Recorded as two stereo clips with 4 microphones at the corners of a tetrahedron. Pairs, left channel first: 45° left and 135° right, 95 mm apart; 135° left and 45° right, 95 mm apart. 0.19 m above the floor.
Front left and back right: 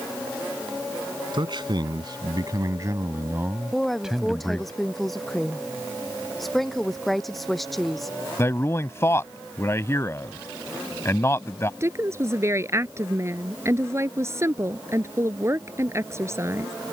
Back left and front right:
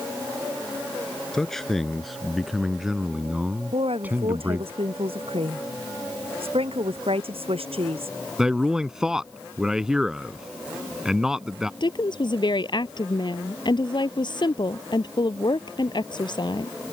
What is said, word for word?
Such things, becoming generally known, pour over four tablespoonfuls of cream. Sprinkle with grated Swiss cheese. They ruling thought would I hear of, and not that that... Dickens was a very active man, and his life was simple and full of work and exercise.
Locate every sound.
1.3 s a man speaking: 140° right; by 4.7 s 15° right
3.7 s a woman speaking: 45° right
8.4 s a man speaking: 30° left
11.8 s a woman speaking: 165° left